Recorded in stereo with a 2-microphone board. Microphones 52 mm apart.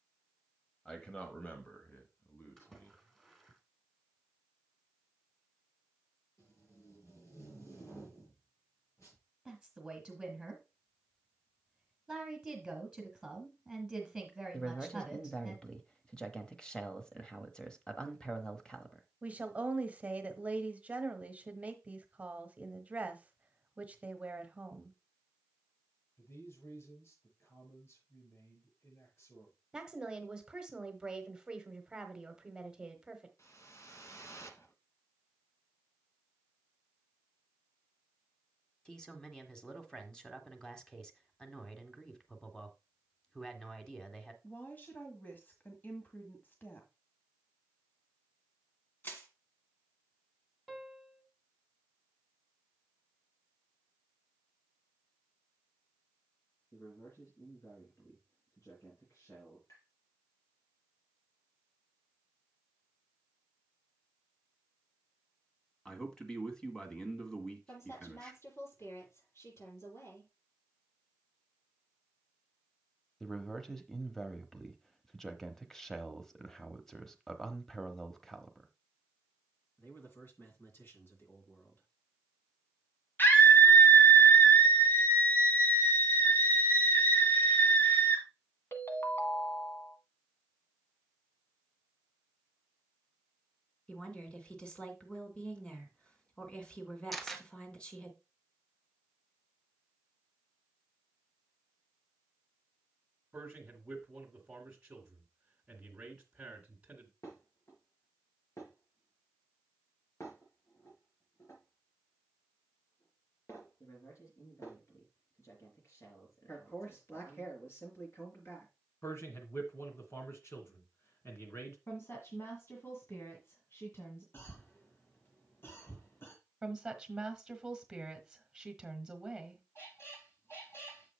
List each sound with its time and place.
0.8 s a man speaking: 15° left (ahead or behind), 1.1 m; by 3.0 s 45° left (ahead or behind), 2 m
2.6 s a splash: 10° left (ahead or behind), 3 m
6.4 s tape being pulled: 70° left (ahead or behind), 4 m
9.4 s a woman speaking: 5° left (ahead or behind), 1.9 m
14.5 s a man speaking: 15° left (ahead or behind), 1.0 m
19.2 s a woman speaking: 25° right (ahead or behind), 1.1 m
26.2 s a man speaking: 55° left (ahead or behind), 5.5 m
29.7 s a woman speaking: 15° right (ahead or behind), 1.3 m
33.4 s a whoosh: 65° left (ahead or behind), 1.3 m
38.9 s a man speaking: 15° left (ahead or behind), 1.4 m
44.4 s a woman speaking: 35° left (ahead or behind), 1.5 m
49.0 s crushing: 40° left (ahead or behind), 1.5 m
50.7 s a piano: 5° left (ahead or behind), 1.1 m
56.7 s a man speaking: 65° left (ahead or behind), 4 m
59.7 s tapping: 80° left, 4 m
65.8 s a man speaking: 15° left (ahead or behind), 1.6 m
67.7 s a woman speaking: 65° left (ahead or behind), 6 m
73.2 s a man speaking: 10° left (ahead or behind), 1.0 m
79.8 s a man speaking: 45° left (ahead or behind), 2.5 m
83.2 s a scream: 40° left (ahead or behind), 1.8 m
88.7 s a ringtone: 50° left (ahead or behind), 1.1 m
93.9 s a woman speaking: 20° left (ahead or behind), 2 m
97.1 s a camera shutter: centre (ahead or behind), 1.0 m
103.3 s a man speaking: 20° right (ahead or behind), 1.6 m
107.2 s dishes clattering: 65° left (ahead or behind), 3.5 m
113.8 s a man speaking: 65° left (ahead or behind), 4 m
116.5 s a man speaking: 60° left (ahead or behind), 3.5 m
119.0 s a man speaking: 55° left (ahead or behind), 2 m
121.9 s a woman speaking: 50° left (ahead or behind), 1.9 m
124.3 s a cough: 45° left (ahead or behind), 1.7 m
126.6 s a woman speaking: 10° right (ahead or behind), 1.4 m
129.8 s a squeak: 55° left (ahead or behind), 3.5 m